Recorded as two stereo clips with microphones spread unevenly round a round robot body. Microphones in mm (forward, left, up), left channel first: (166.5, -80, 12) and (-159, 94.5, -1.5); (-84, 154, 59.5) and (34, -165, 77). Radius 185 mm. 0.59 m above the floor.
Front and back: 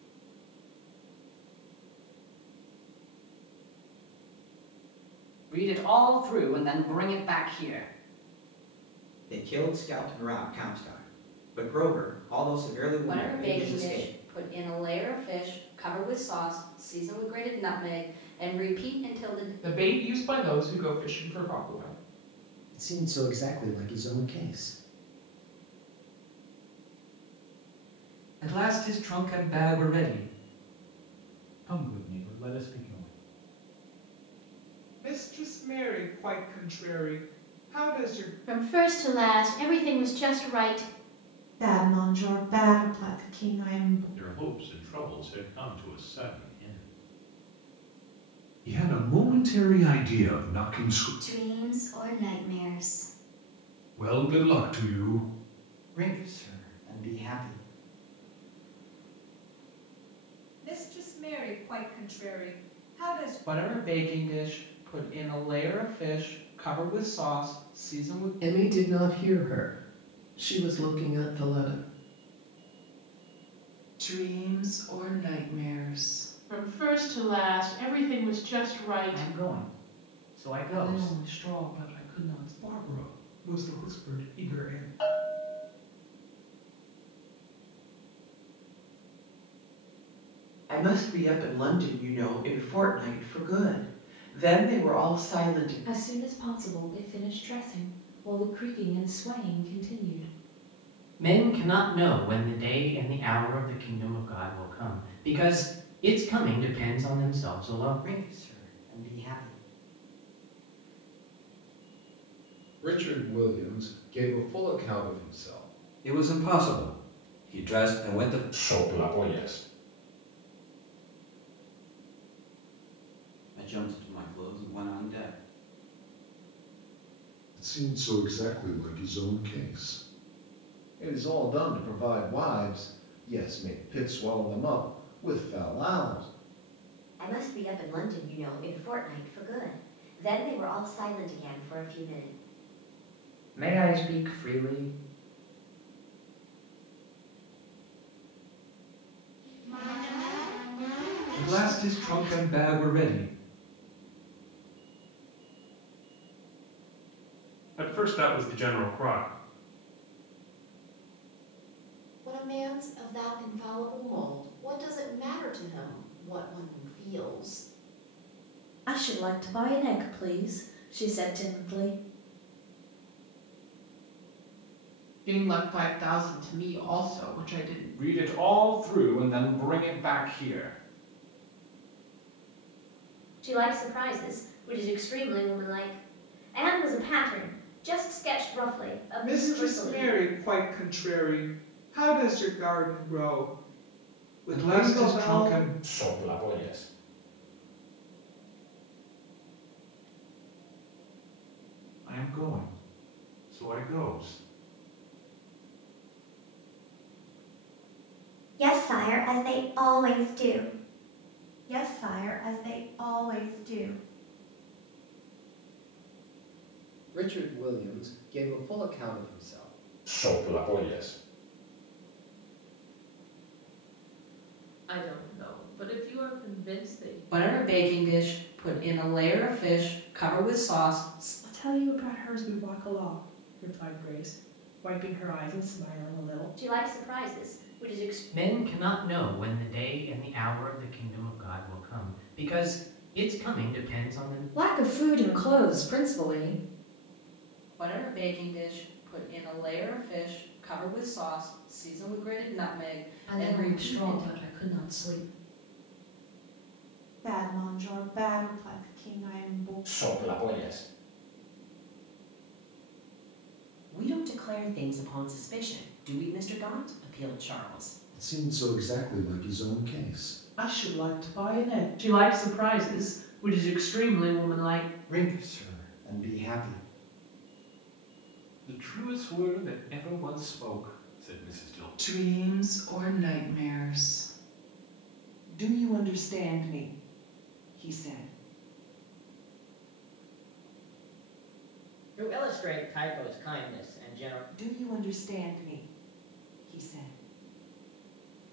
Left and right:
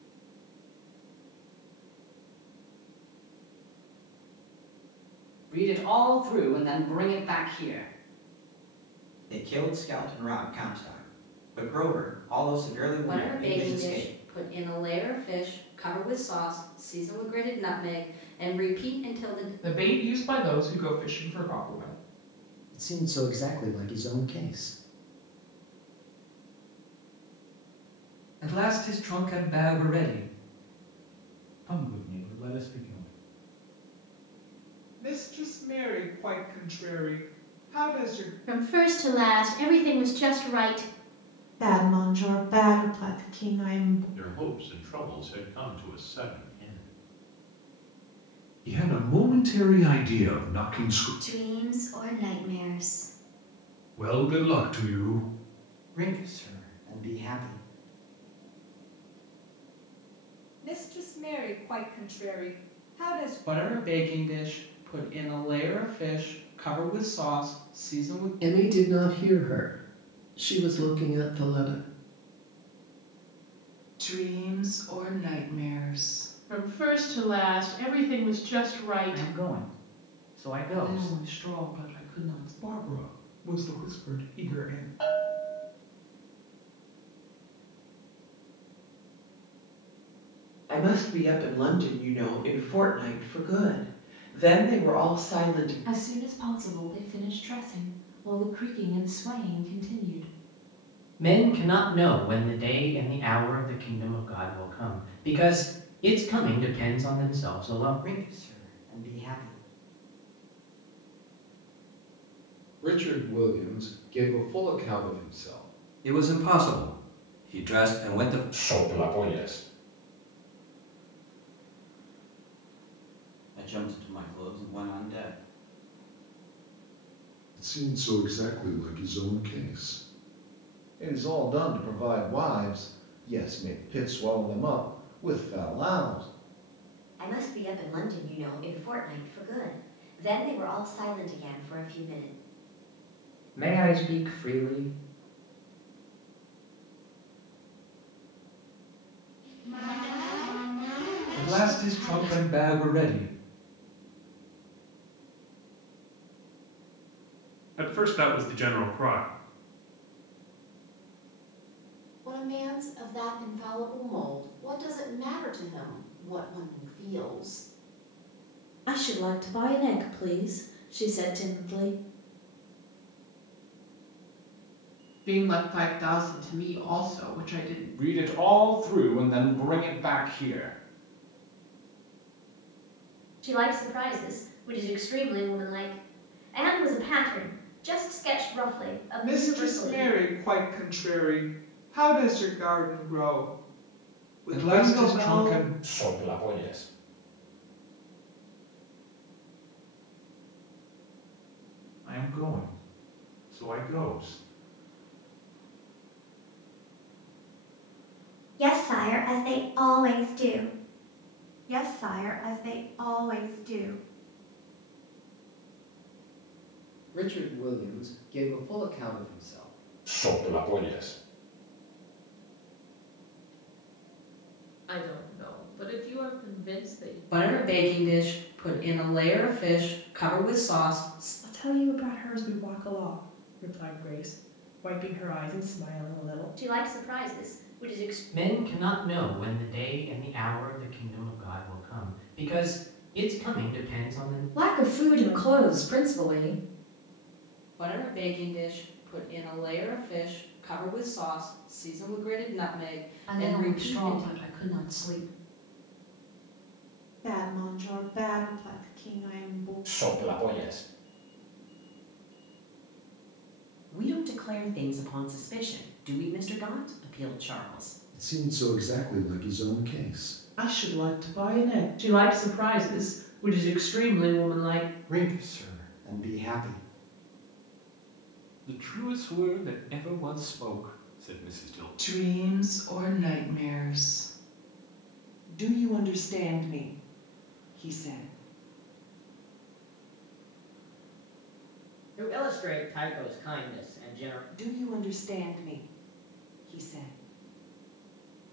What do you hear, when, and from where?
5.5 s a man speaking: 110° right, 1.5 m
9.3 s a man speaking: 85° right, 1.3 m
13.1 s a woman speaking: 85° left, 0.8 m
19.6 s a woman speaking: 175° right, 1.5 m
22.7 s a man speaking: 165° left, 0.6 m
28.4 s a man speaking: 160° left, 1.4 m
31.7 s a man speaking: 165° right, 1.7 m
35.0 s a woman speaking: 135° right, 1.2 m
38.5 s a woman speaking: 120° right, 0.8 m
41.6 s a woman speaking: 100° left, 1.0 m
44.1 s a man speaking: 95° right, 1.6 m
48.6 s a man speaking: 120° left, 1.5 m
51.2 s a woman speaking: 135° right, 1.0 m
54.0 s a man speaking: 165° right, 1.4 m
56.0 s a man speaking: 120° right, 1.3 m
60.6 s a woman speaking: 130° left, 1.4 m
63.5 s a woman speaking: 130° right, 0.7 m
68.4 s a woman speaking: 135° right, 0.7 m
74.0 s a woman speaking: 145° right, 1.2 m
76.5 s a woman speaking: 130° right, 1.7 m
79.1 s a man speaking: 170° right, 0.9 m
80.7 s a woman speaking: 105° right, 1.5 m
82.6 s a woman speaking: 160° right, 0.9 m
85.0 s a bell: 20° left, 0.6 m
90.7 s a woman speaking: 60° left, 1.0 m
95.8 s a woman speaking: 75° right, 1.6 m
101.2 s a man speaking: 150° left, 1.1 m
108.0 s a man speaking: 160° right, 0.9 m
112.8 s a man speaking: 145° right, 1.7 m
116.0 s a man speaking: 115° right, 0.8 m
118.5 s a man speaking: 175° left, 1.6 m
123.5 s a man speaking: 80° right, 1.5 m
127.6 s a man speaking: 135° right, 1.3 m
131.0 s a man speaking: 30° right, 0.6 m
137.2 s a woman speaking: 110° right, 1.3 m
143.6 s a man speaking: 75° left, 0.8 m
149.4 s a cupboard door: 140° left, 1.8 m
151.4 s a man speaking: 10° left, 0.7 m
157.8 s a man speaking: 115° right, 0.8 m
162.2 s a woman speaking: 140° right, 1.8 m
168.9 s a woman speaking: 60° left, 0.7 m
175.3 s a woman speaking: 90° left, 1.0 m
178.0 s a man speaking: 140° right, 0.7 m
183.4 s a woman speaking: 85° right, 1.5 m
189.2 s a woman speaking: 25° left, 1.0 m
194.5 s a man speaking: 150° left, 0.9 m
195.8 s a man speaking: 125° right, 1.4 m
202.0 s a man speaking: 140° left, 1.8 m
208.6 s a woman speaking: 150° left, 1.2 m
211.7 s a woman speaking: 130° right, 1.9 m
217.1 s a man speaking: 165° left, 1.0 m
220.1 s a man speaking: 50° left, 1.3 m
224.9 s a woman speaking: 130° left, 0.7 m
227.3 s a woman speaking: 130° left, 0.9 m
231.4 s a woman speaking: 125° left, 0.6 m
236.6 s a woman speaking: 130° right, 0.8 m
238.3 s a man speaking: 145° right, 1.9 m
244.6 s a woman speaking: 5° left, 0.9 m
247.8 s a woman speaking: 60° left, 0.7 m
253.3 s a woman speaking: 145° right, 1.9 m
257.2 s a woman speaking: 85° left, 0.7 m
259.9 s a man speaking: 30° right, 0.7 m
263.9 s a woman speaking: 155° right, 0.9 m
268.1 s a man speaking: 100° right, 0.6 m
270.6 s a woman speaking: 90° right, 0.9 m
272.0 s a woman speaking: 120° right, 1.4 m
275.1 s a man speaking: straight ahead, 0.6 m
278.7 s a man speaking: 130° right, 0.6 m
282.0 s a woman speaking: 135° left, 1.0 m
285.5 s a woman speaking: 75° left, 0.6 m
292.2 s a man speaking: 165° right, 1.8 m
294.5 s a woman speaking: 150° right, 1.5 m